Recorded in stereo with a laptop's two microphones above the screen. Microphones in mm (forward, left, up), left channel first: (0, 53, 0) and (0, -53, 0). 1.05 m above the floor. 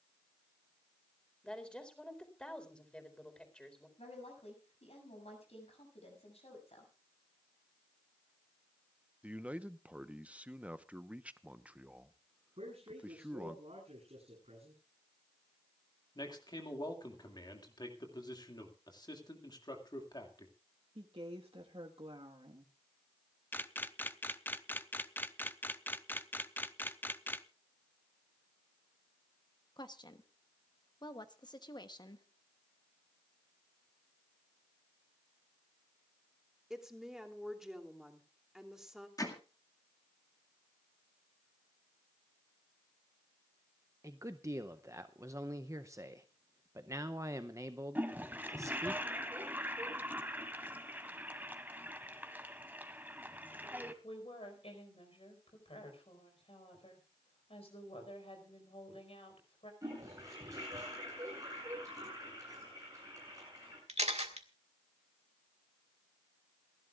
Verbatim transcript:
That is just one of the thousands of vivid little pictures. Very likely, the animal might gain confidence and show itself. The United Party soon after reached Montreal. Queer Street is full of lodgers just at present. Next came a welcome command to take the position of assistant instructor of tactics. He gazed at her glowering. Question. Well, what's the situation? Its men were gentlemen, and the sun... A good deal of that was only hearsay, but now I am enabled to speak... We were in a measure prepared for it, however, as the weather had been holding out for...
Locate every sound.
1.4 s a woman speaking: 10° left (ahead or behind), 4 m
4.0 s a woman speaking: 75° left (ahead or behind), 7 m
9.2 s a man speaking: 15° right (ahead or behind), 0.9 m
12.6 s a man speaking: 75° right (ahead or behind), 10 m
16.1 s a man speaking: 40° left (ahead or behind), 2 m
20.9 s a woman speaking: 65° right (ahead or behind), 1.5 m
23.5 s a camera shutter: 20° left (ahead or behind), 0.5 m
29.8 s a woman speaking: 45° left (ahead or behind), 1.0 m
36.7 s a woman speaking: 5° right (ahead or behind), 3 m
39.2 s hammering: 35° left (ahead or behind), 2 m
44.0 s a man speaking: 30° right (ahead or behind), 0.6 m
48.0 s a toilet flushing: 15° right (ahead or behind), 1.5 m
54.0 s a woman speaking: 65° left (ahead or behind), 5 m
59.8 s a toilet flushing: 30° right (ahead or behind), 8.5 m
63.9 s a camera shutter: 80° right, 1.7 m